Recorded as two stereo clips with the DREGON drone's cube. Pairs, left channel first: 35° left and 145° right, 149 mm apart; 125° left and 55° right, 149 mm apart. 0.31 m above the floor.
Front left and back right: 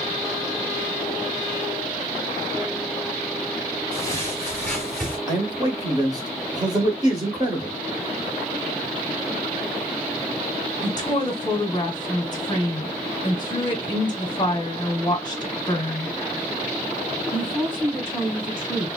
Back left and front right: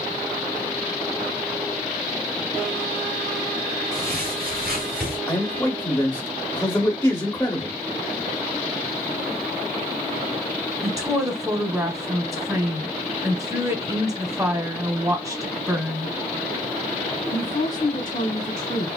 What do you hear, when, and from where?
3.9 s footsteps: 30° right, 1.9 m; by 5.2 s 60° right, 1.8 m
5.3 s a man speaking: 175° right, 1.3 m
10.8 s a woman speaking: straight ahead, 1.2 m
17.3 s a woman speaking: 145° left, 2.5 m